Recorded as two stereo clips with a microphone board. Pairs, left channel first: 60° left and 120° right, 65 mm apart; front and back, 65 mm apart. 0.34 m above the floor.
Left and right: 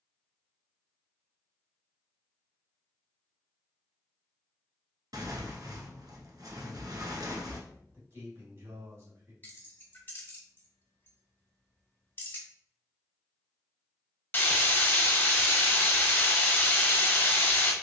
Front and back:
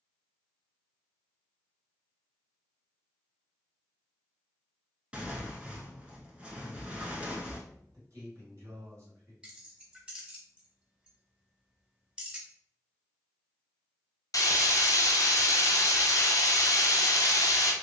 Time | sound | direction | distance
5.1 | tearing paper | 110° right | 0.9 m
7.9 | a man speaking | 155° right | 1.8 m
9.4 | keys jangling | 110° left | 0.9 m
14.3 | frying | 5° left | 0.8 m